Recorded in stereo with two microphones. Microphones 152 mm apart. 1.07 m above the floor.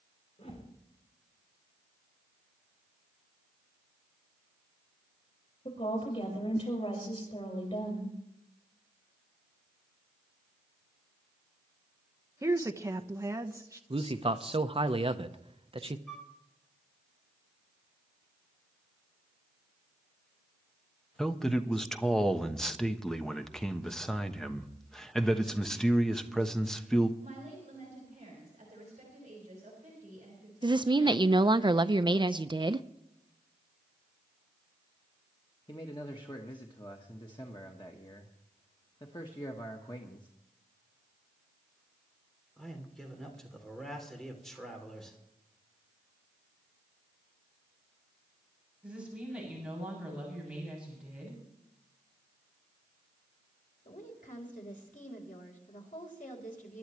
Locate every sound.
0.4 s a whoosh: 40° left (ahead or behind), 3 m
5.7 s a woman speaking: 40° left (ahead or behind), 5.5 m
12.4 s a woman speaking: 20° right (ahead or behind), 1.1 m
13.9 s a man speaking: 35° right (ahead or behind), 0.8 m
16.1 s a flute: centre (ahead or behind), 0.9 m
21.2 s a man speaking: 5° left (ahead or behind), 1.1 m
27.2 s a woman speaking: 45° right (ahead or behind), 5 m
30.6 s a woman speaking: 30° right (ahead or behind), 0.5 m
35.7 s a man speaking: 30° left (ahead or behind), 1.2 m
42.6 s a man speaking: 5° left (ahead or behind), 3 m
48.8 s a woman speaking: 5° right (ahead or behind), 7 m
53.9 s a woman speaking: 60° left (ahead or behind), 4 m